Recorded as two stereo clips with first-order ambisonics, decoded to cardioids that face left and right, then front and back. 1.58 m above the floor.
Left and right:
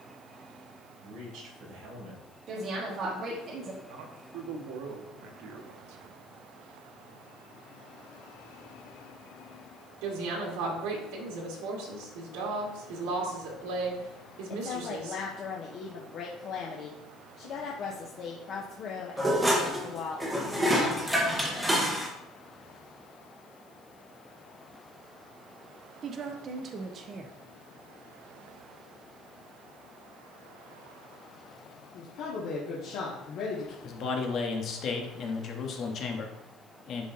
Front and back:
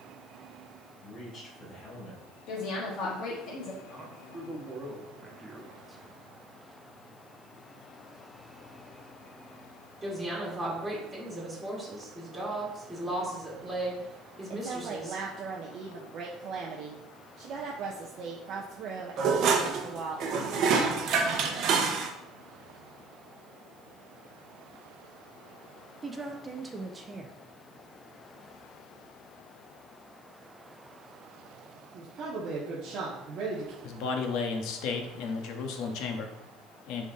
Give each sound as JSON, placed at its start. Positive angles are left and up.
{"t": 1.0, "sound": "a man speaking", "azimuth_deg": -60, "distance_m": 3.0}
{"t": 2.5, "sound": "a woman speaking", "azimuth_deg": -35, "distance_m": 1.2}
{"t": 3.8, "sound": "a man speaking", "azimuth_deg": -100, "distance_m": 1.1}
{"t": 10.0, "sound": "a woman speaking", "azimuth_deg": -90, "distance_m": 1.7}
{"t": 14.5, "sound": "a woman speaking", "azimuth_deg": 140, "distance_m": 0.7}
{"t": 19.2, "sound": "dishes clattering", "azimuth_deg": -175, "distance_m": 0.9}
{"t": 26.0, "sound": "a woman speaking", "azimuth_deg": -115, "distance_m": 0.5}
{"t": 31.9, "sound": "a man speaking", "azimuth_deg": 125, "distance_m": 1.4}
{"t": 33.8, "sound": "a man speaking", "azimuth_deg": 35, "distance_m": 0.9}